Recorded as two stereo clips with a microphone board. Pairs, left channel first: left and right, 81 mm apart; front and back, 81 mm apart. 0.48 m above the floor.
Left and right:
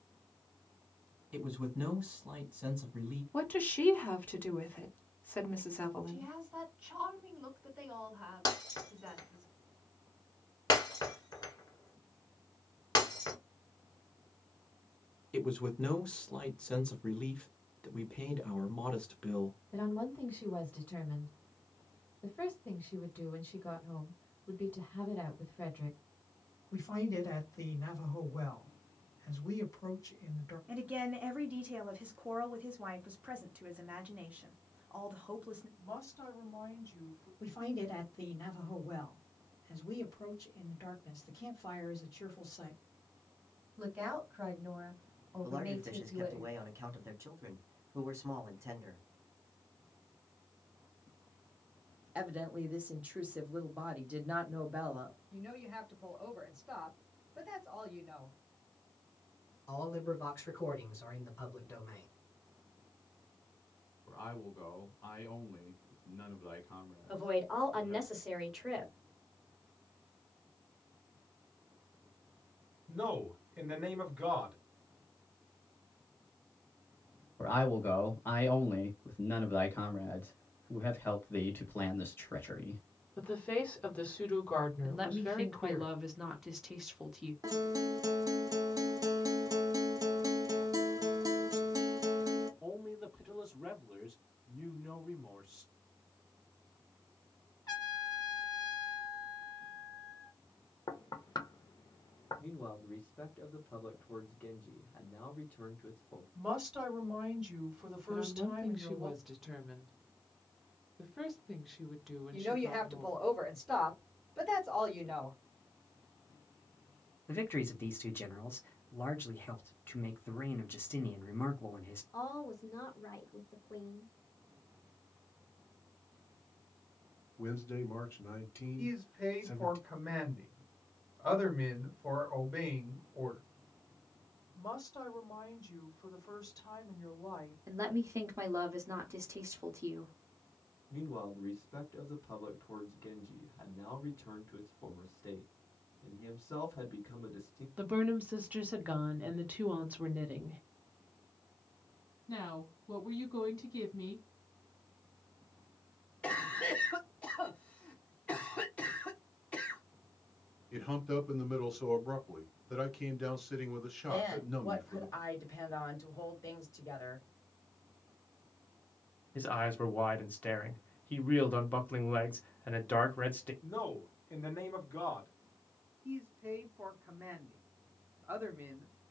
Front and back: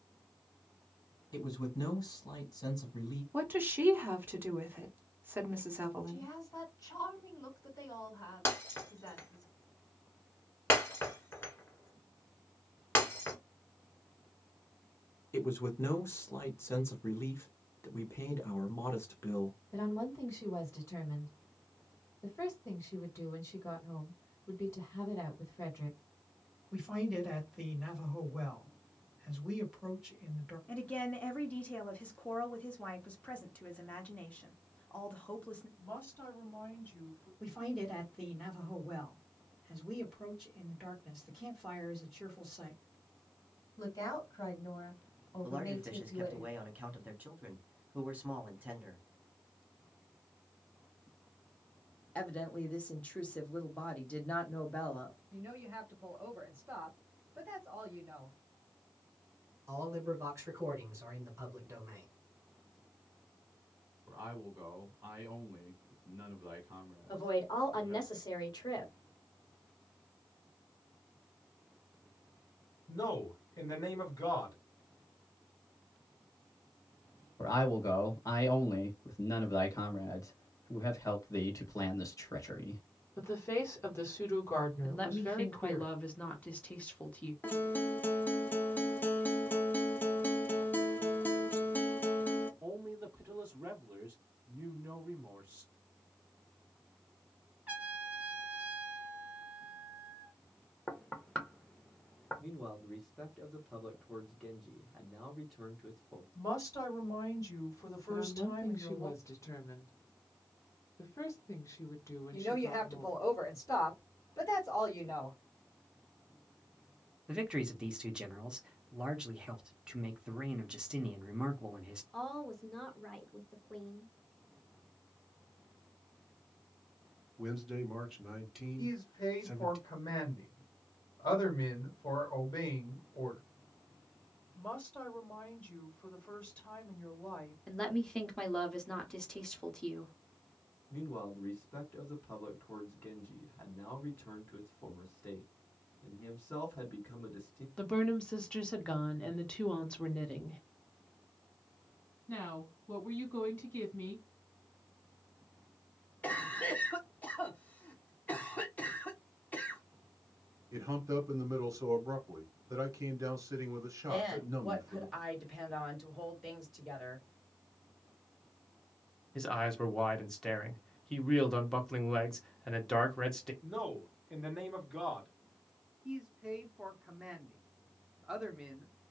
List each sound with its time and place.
1.3 s a man speaking: 15° right, 1.8 m
3.3 s a woman speaking: 140° left, 0.8 m
6.1 s a woman speaking: 20° right, 2.0 m
8.4 s breaking glass: 60° left, 1.3 m
15.3 s a man speaking: 20° left, 0.8 m
19.7 s a woman speaking: 35° left, 1.6 m
26.7 s a man speaking: 100° left, 1.5 m
30.7 s a woman speaking: 45° right, 0.9 m
35.8 s a woman speaking: 55° left, 1.8 m
37.4 s a man speaking: 80° left, 1.6 m
43.8 s a woman speaking: 15° right, 1.9 m
45.4 s a man speaking: 120° right, 1.1 m
52.1 s a woman speaking: 45° right, 0.9 m
55.3 s a woman speaking: 170° right, 1.2 m
59.7 s a man speaking: 140° left, 1.5 m
64.1 s a man speaking: 120° left, 1.7 m
67.1 s a woman speaking: 5° right, 1.4 m
72.9 s a man speaking: 20° right, 1.9 m
77.4 s a man speaking: 35° left, 1.4 m
83.2 s a woman speaking: 30° left, 1.4 m
84.8 s a woman speaking: 15° right, 0.8 m
87.4 s a guitar: 65° right, 0.5 m
92.6 s a man speaking: 175° right, 0.7 m
97.7 s a trumpet: 110° left, 1.3 m
100.9 s knocking: 80° left, 0.7 m
102.4 s a man speaking: 85° left, 1.0 m
106.3 s a woman speaking: 10° right, 1.8 m
108.1 s a woman speaking: 5° right, 0.9 m
112.3 s a woman speaking: straight ahead, 1.6 m
117.3 s a man speaking: 110° left, 0.8 m
122.1 s a woman speaking: 85° left, 1.0 m
127.4 s a man speaking: 95° left, 0.9 m
128.8 s a man speaking: 20° right, 1.6 m
134.6 s a woman speaking: 70° left, 1.7 m
137.7 s a woman speaking: 80° right, 0.9 m
140.9 s a man speaking: 50° left, 1.8 m
147.8 s a woman speaking: 60° right, 0.7 m
152.3 s a woman speaking: 65° left, 1.8 m
156.2 s a cough: 40° left, 0.7 m
160.7 s a man speaking: straight behind, 1.0 m
164.1 s a woman speaking: 90° left, 1.5 m
169.3 s a man speaking: 70° left, 0.8 m
173.6 s a man speaking: 95° left, 1.2 m
176.1 s a man speaking: 110° right, 0.7 m